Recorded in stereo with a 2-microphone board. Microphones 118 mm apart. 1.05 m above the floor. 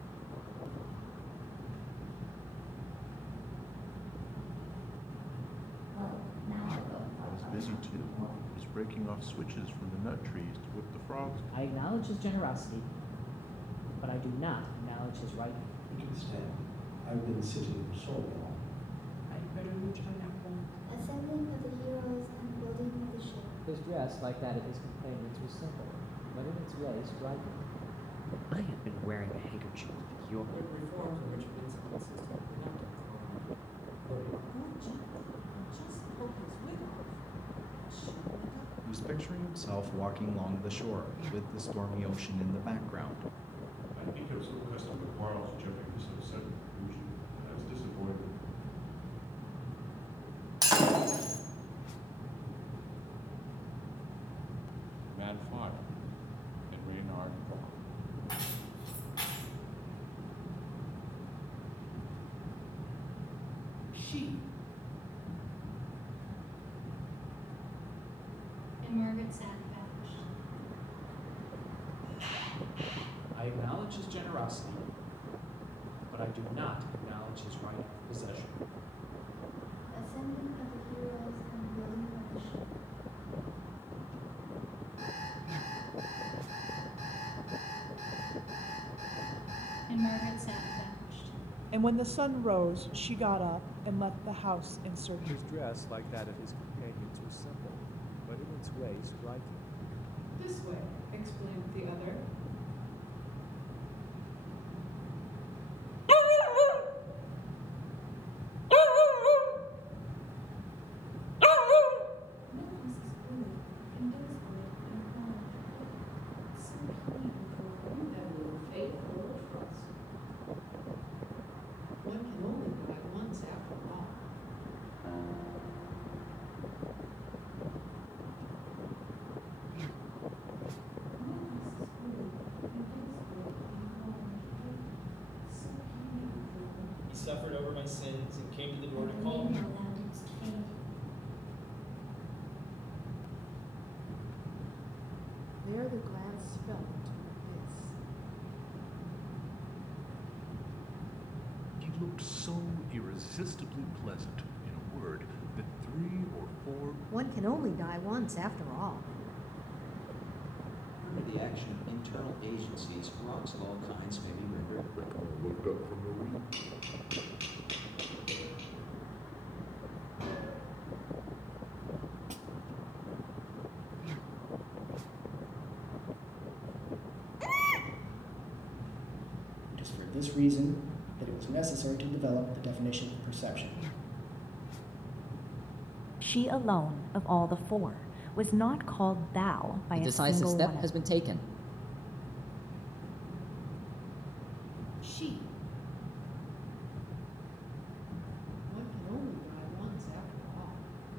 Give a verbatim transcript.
I was busy too. I was breaking off switches from the nut trees to whip the frogs. I acknowledge his generosity, but I do not acknowledge his right. I understand. I've been sitting for so long. I'd better return at home. Assembling of the heroes and building of the ship. His dress, like that of his companions, was simple, but in its way striking. I have been wearing a handkerchief with your reform for which principles is to be not He was picturing himself walking along the shore with the stormy ocean in the background. I think I was a little accustomed to quarrels jumping to some sudden conclusion, and I was disappointed. Man fought, and Reynard fought. She. And Margaret sat banished. I acknowledge his generosity, but I do not acknowledge his right of possession. Assembling of the heroes and building of the ship. And Margaret sat banished. And when the sun rose, she got up and left the house in search. His dress, like that of his companions, was simple, but in its way striking. This way, explained the other. Suffered over my sins and came to the door to call me. There the glance fell into her face. He looked so irresistibly pleasant, in a word, that three or four... One can only die once, after all. Under the action of internal agencies, rocks of all kinds may be rendered. Looked up from the weed. It is for this reason that it was necessary to develop the definition of perception. She alone, of all the four, was not called thou by a single one. The decisive step has been taken. She. One can only die once after all.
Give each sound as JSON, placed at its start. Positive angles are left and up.
{"t": 5.9, "sound": "a woman speaking", "side_deg": -50, "distance_m": 5.5}
{"t": 7.2, "sound": "a man speaking", "side_deg": 10, "distance_m": 0.9}
{"t": 11.5, "sound": "a man speaking", "side_deg": 60, "distance_m": 1.0}
{"t": 15.9, "sound": "a man speaking", "side_deg": -80, "distance_m": 7.0}
{"t": 19.3, "sound": "a woman speaking", "side_deg": 25, "distance_m": 7.5}
{"t": 20.9, "sound": "a woman speaking", "side_deg": -45, "distance_m": 3.5}
{"t": 23.7, "sound": "a man speaking", "side_deg": -30, "distance_m": 1.0}
{"t": 28.5, "sound": "a man speaking", "side_deg": 0, "distance_m": 1.0}
{"t": 30.5, "sound": "a man speaking", "side_deg": -60, "distance_m": 3.0}
{"t": 34.5, "sound": "a woman speaking", "side_deg": 45, "distance_m": 1.8}
{"t": 38.9, "sound": "a man speaking", "side_deg": -5, "distance_m": 1.5}
{"t": 44.0, "sound": "a man speaking", "side_deg": -70, "distance_m": 6.0}
{"t": 50.6, "sound": "breaking glass", "side_deg": -35, "distance_m": 3.0}
{"t": 55.1, "sound": "a man speaking", "side_deg": -55, "distance_m": 1.3}
{"t": 58.3, "sound": "keys jangling", "side_deg": 35, "distance_m": 5.0}
{"t": 63.9, "sound": "a woman speaking", "side_deg": 15, "distance_m": 2.5}
{"t": 68.8, "sound": "a woman speaking", "side_deg": -80, "distance_m": 3.5}
{"t": 72.0, "sound": "an alarm", "side_deg": -80, "distance_m": 6.5}
{"t": 73.3, "sound": "a man speaking", "side_deg": -45, "distance_m": 3.0}
{"t": 79.9, "sound": "a woman speaking", "side_deg": 15, "distance_m": 6.0}
{"t": 85.0, "sound": "an alarm clock", "side_deg": -80, "distance_m": 6.0}
{"t": 89.9, "sound": "a woman speaking", "side_deg": 75, "distance_m": 2.0}
{"t": 91.7, "sound": "a woman speaking", "side_deg": -60, "distance_m": 0.6}
{"t": 95.3, "sound": "a man speaking", "side_deg": 25, "distance_m": 0.7}
{"t": 100.4, "sound": "a woman speaking", "side_deg": -85, "distance_m": 4.0}
{"t": 106.1, "sound": "a dog barking", "side_deg": 60, "distance_m": 0.9}
{"t": 112.5, "sound": "a woman speaking", "side_deg": -80, "distance_m": 6.0}
{"t": 117.9, "sound": "a woman speaking", "side_deg": -65, "distance_m": 10.0}
{"t": 122.0, "sound": "a woman speaking", "side_deg": -80, "distance_m": 4.0}
{"t": 125.0, "sound": "a guitar", "side_deg": 15, "distance_m": 4.5}
{"t": 131.2, "sound": "a woman speaking", "side_deg": -75, "distance_m": 7.0}
{"t": 137.1, "sound": "a man speaking", "side_deg": -65, "distance_m": 3.5}
{"t": 138.9, "sound": "a woman speaking", "side_deg": -75, "distance_m": 7.5}
{"t": 145.6, "sound": "a woman speaking", "side_deg": -35, "distance_m": 1.3}
{"t": 151.8, "sound": "a man speaking", "side_deg": -10, "distance_m": 1.2}
{"t": 157.1, "sound": "a woman speaking", "side_deg": -25, "distance_m": 1.2}
{"t": 161.0, "sound": "a man speaking", "side_deg": 45, "distance_m": 3.0}
{"t": 165.0, "sound": "a man speaking", "side_deg": 0, "distance_m": 3.0}
{"t": 166.5, "sound": "tapping", "side_deg": -55, "distance_m": 8.0}
{"t": 170.2, "sound": "a gunshot", "side_deg": -80, "distance_m": 6.0}
{"t": 172.3, "sound": "a snare drum", "side_deg": -85, "distance_m": 1.0}
{"t": 177.4, "sound": "a baby crying", "side_deg": 0, "distance_m": 1.3}
{"t": 179.7, "sound": "a man speaking", "side_deg": -80, "distance_m": 1.9}
{"t": 186.2, "sound": "a woman speaking", "side_deg": 15, "distance_m": 0.6}
{"t": 189.9, "sound": "a man speaking", "side_deg": -35, "distance_m": 0.7}
{"t": 195.0, "sound": "a woman speaking", "side_deg": 65, "distance_m": 1.8}
{"t": 198.7, "sound": "a woman speaking", "side_deg": -80, "distance_m": 1.6}